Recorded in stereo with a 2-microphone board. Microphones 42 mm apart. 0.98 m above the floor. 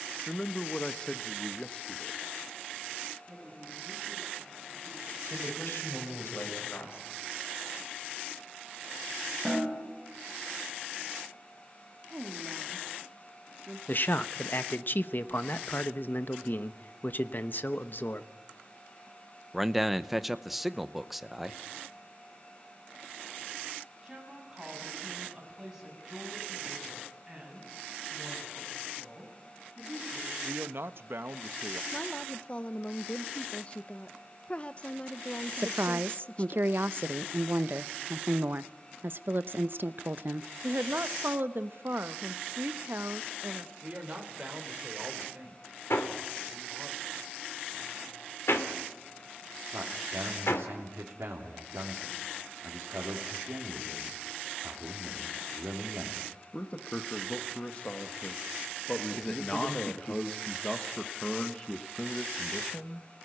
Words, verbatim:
Remember what I said to you yesterday. The shock had acted chiefly upon that part of his mental being which had been so absorbed. Run down and fetch up the signal book, said I. Shamrock called became a place of joy and worship, and, more still, we are not bound to say it. My lot had fallen among good people, she thought. Perhaps I might have belonged to surprise and curiosity and wonder, nothing more, as Philip's instinct told him. He had not followed them far when three cows and a... We are not bound to say all the things. But down in the same pitch bound as Jonathan, I discovered a younger lady, happily named Lily Lemon. Where's the cursor? Look for a scholarship. But is it not because he thus returns to his primitive condition?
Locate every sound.
0.3 s a man speaking: 20° left (ahead or behind), 1.0 m
3.3 s a woman speaking: 35° right (ahead or behind), 8 m
5.2 s a man speaking: 70° left (ahead or behind), 5.5 m
9.4 s a snare drum: centre (ahead or behind), 5 m
12.1 s a woman speaking: 45° right (ahead or behind), 2 m
13.9 s a man speaking: 50° left (ahead or behind), 1.0 m
19.5 s a man speaking: 5° right (ahead or behind), 0.7 m
24.0 s a woman speaking: 15° right (ahead or behind), 6.5 m
30.4 s a man speaking: 65° right (ahead or behind), 0.8 m
31.9 s a woman speaking: 30° left (ahead or behind), 0.8 m
35.6 s a woman speaking: 55° right (ahead or behind), 0.7 m
40.6 s a woman speaking: 55° right (ahead or behind), 1.1 m
43.8 s a man speaking: 35° right (ahead or behind), 4.5 m
45.9 s hammering: 80° left, 2.5 m
49.7 s a man speaking: 70° right (ahead or behind), 3 m
56.5 s a man speaking: 35° left (ahead or behind), 1.5 m
59.1 s a man speaking: 25° left (ahead or behind), 1.2 m